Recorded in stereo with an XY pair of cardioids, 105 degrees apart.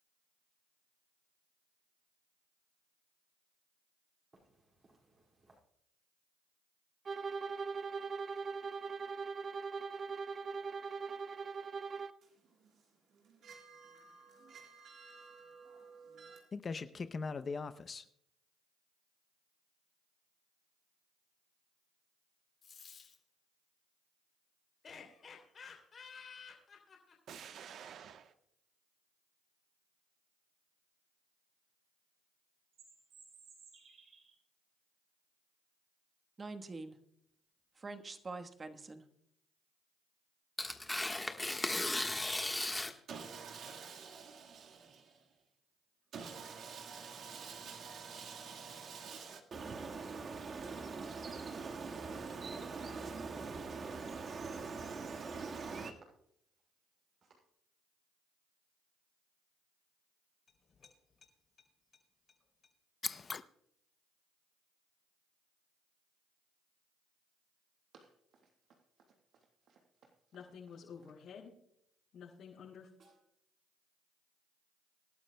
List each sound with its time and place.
4.3 s footsteps: 30° right, 5.5 m
7.0 s a violin: 35° right, 0.6 m
12.2 s a chime: 60° right, 4 m
16.5 s a man speaking: 35° left, 0.6 m
22.6 s a dropped coin: 45° left, 4.5 m
24.8 s laughter: 40° left, 3 m
27.3 s an explosion: 60° right, 0.9 m
32.7 s a bird: 60° right, 6.5 m
36.4 s a woman speaking: 25° right, 1.2 m
40.6 s tearing paper: 10° left, 1.3 m
43.1 s sawing: 55° right, 1.6 m
49.5 s a bird: 40° right, 1.5 m
56.0 s footsteps: 50° right, 6.5 m
60.5 s a clink: 40° left, 5.5 m
63.0 s scissors: 35° left, 0.6 m
67.9 s running footsteps: 60° right, 3 m
70.3 s a woman speaking: 60° left, 7 m
73.0 s a snare drum: 50° right, 8.5 m